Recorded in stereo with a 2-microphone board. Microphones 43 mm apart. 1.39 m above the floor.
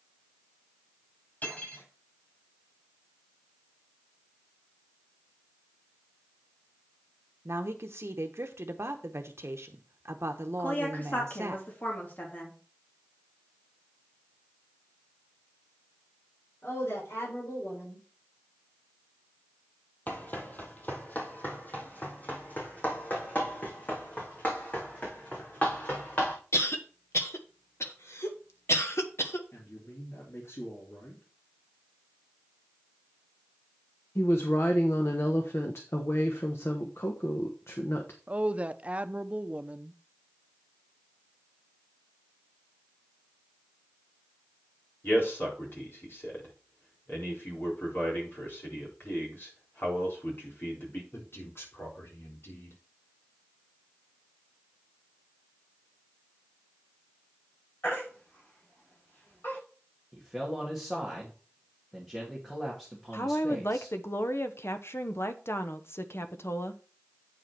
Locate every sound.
1.4 s cutlery clinking: 40° left (ahead or behind), 5.5 m
7.5 s a woman speaking: 75° right (ahead or behind), 0.8 m
10.6 s a woman speaking: 40° left (ahead or behind), 2.5 m
16.6 s a woman speaking: 65° left (ahead or behind), 5 m
20.1 s running footsteps: 40° left (ahead or behind), 2 m
26.5 s a cough: 80° left, 1.4 m
29.5 s a man speaking: 85° left, 3 m
34.1 s a woman speaking: 70° left (ahead or behind), 1.0 m
38.3 s a woman speaking: 30° right (ahead or behind), 0.6 m
45.0 s a man speaking: 55° left (ahead or behind), 4 m
51.1 s a man speaking: 65° left (ahead or behind), 3.5 m
57.8 s a baby crying: 55° left (ahead or behind), 6.5 m
60.1 s a man speaking: 10° left (ahead or behind), 2.0 m
63.1 s a woman speaking: 70° left (ahead or behind), 0.8 m